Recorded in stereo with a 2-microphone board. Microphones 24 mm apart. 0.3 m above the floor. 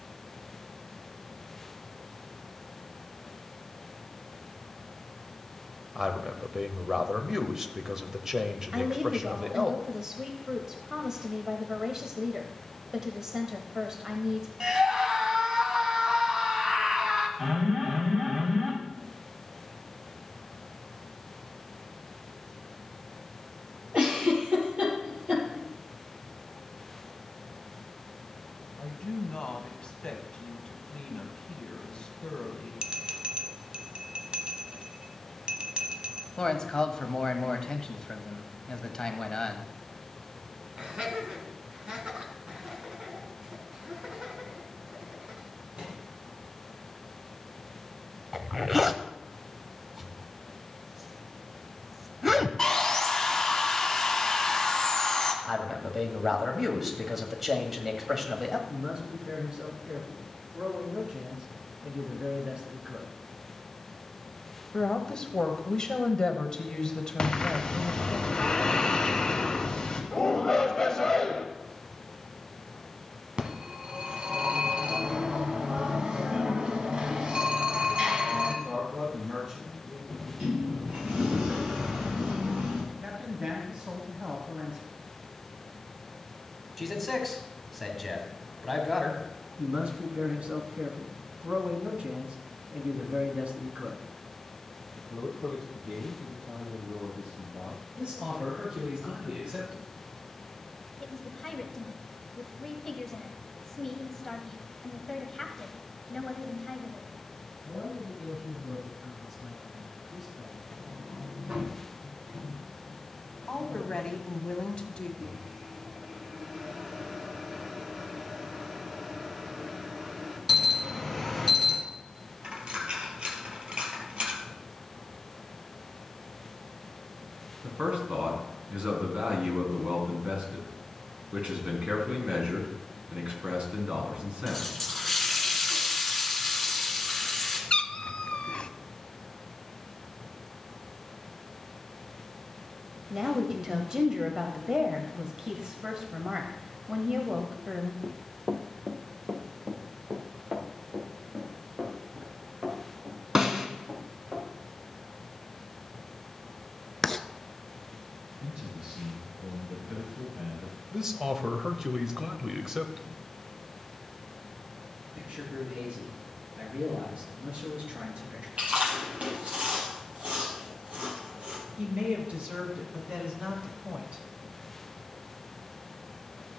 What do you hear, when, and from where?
6.0 s a man speaking: 20° right (ahead or behind), 0.9 m
8.7 s a woman speaking: 25° right (ahead or behind), 1.0 m
14.6 s a scream: 30° right (ahead or behind), 1.9 m
17.4 s an alarm: 30° right (ahead or behind), 3 m
23.9 s a giggle: 65° right (ahead or behind), 5 m
28.8 s a woman speaking: 40° left (ahead or behind), 1.7 m
32.8 s a bell: 40° right (ahead or behind), 0.7 m
36.4 s a man speaking: 30° left (ahead or behind), 1.2 m
40.8 s laughter: 50° right (ahead or behind), 2.5 m
45.8 s a microwave: 65° right (ahead or behind), 6.5 m
48.3 s a zipper: 10° right (ahead or behind), 0.6 m
52.6 s sawing: 20° left (ahead or behind), 1.9 m
55.4 s a man speaking: 10° right (ahead or behind), 1.6 m
58.7 s a man speaking: 45° right (ahead or behind), 3 m
64.7 s a woman speaking: 30° left (ahead or behind), 1.2 m
67.2 s breathing: 35° left (ahead or behind), 1.8 m
70.1 s a shout: 25° left (ahead or behind), 1.3 m
73.4 s a phone ringing: 50° right (ahead or behind), 1.6 m
78.6 s a man speaking: 35° right (ahead or behind), 4.5 m
80.1 s a sliding door: 85° right, 6 m
82.9 s a man speaking: 50° right (ahead or behind), 1.6 m
86.8 s a man speaking: centre (ahead or behind), 1.6 m
89.6 s a man speaking: 65° right (ahead or behind), 2 m
94.9 s a man speaking: 50° right (ahead or behind), 5 m
98.0 s a man speaking: 55° right (ahead or behind), 5.5 m
101.0 s a woman speaking: 10° left (ahead or behind), 1.8 m
107.6 s a man speaking: centre (ahead or behind), 3.5 m
110.7 s a sliding door: 80° right, 6.5 m
113.5 s a woman speaking: 45° left (ahead or behind), 1.6 m
115.2 s a microwave: 35° right (ahead or behind), 2.5 m
120.5 s an alarm: 10° right (ahead or behind), 3 m
122.4 s a dropped coin: 55° right (ahead or behind), 2.0 m
127.6 s a man speaking: 65° right (ahead or behind), 3.5 m
134.5 s a running tap: centre (ahead or behind), 2.5 m
137.7 s a cat meowing: 50° left (ahead or behind), 0.5 m
143.1 s a woman speaking: 35° right (ahead or behind), 1.1 m
148.0 s running footsteps: 70° right (ahead or behind), 0.9 m; by 154.3 s 50° right (ahead or behind), 5.5 m
153.3 s a snare drum: 25° right (ahead or behind), 1.5 m
157.0 s writing: 10° left (ahead or behind), 0.5 m
158.4 s a man speaking: 50° right (ahead or behind), 5 m
160.9 s a man speaking: 25° right (ahead or behind), 0.9 m
165.1 s a man speaking: 70° right (ahead or behind), 5 m
168.6 s chewing: 75° right (ahead or behind), 6.5 m
171.8 s a woman speaking: 60° right (ahead or behind), 3 m